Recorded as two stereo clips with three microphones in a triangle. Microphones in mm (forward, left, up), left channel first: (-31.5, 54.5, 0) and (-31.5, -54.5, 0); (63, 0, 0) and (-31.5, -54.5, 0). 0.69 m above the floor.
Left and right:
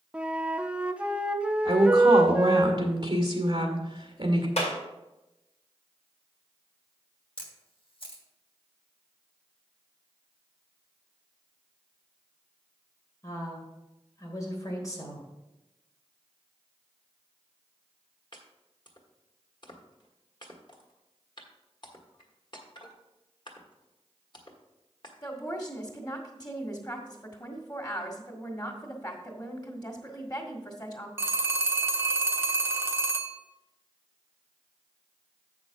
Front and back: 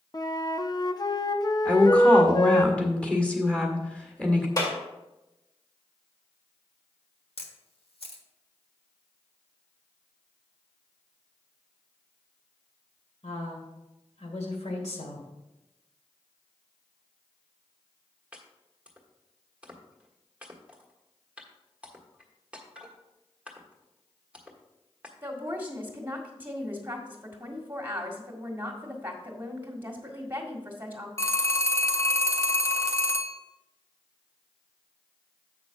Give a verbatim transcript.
I will call around in case you have any. Uh, I was afraid so. The abortionist could not continue his practice for twenty-four hours if it were not for the fact that women come desperately begging for such op-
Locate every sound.
0.1 s a flute: 15° right, 0.6 m
1.6 s a woman speaking: 50° right, 1.8 m
4.6 s a clap: 85° left, 2.5 m
7.4 s a camera shutter: 55° left, 1.4 m
13.2 s a woman speaking: 30° left, 2.5 m
18.3 s chopping: 130° left, 1.3 m
25.2 s a woman speaking: 140° left, 1.8 m
31.2 s a phone ringing: 30° right, 0.7 m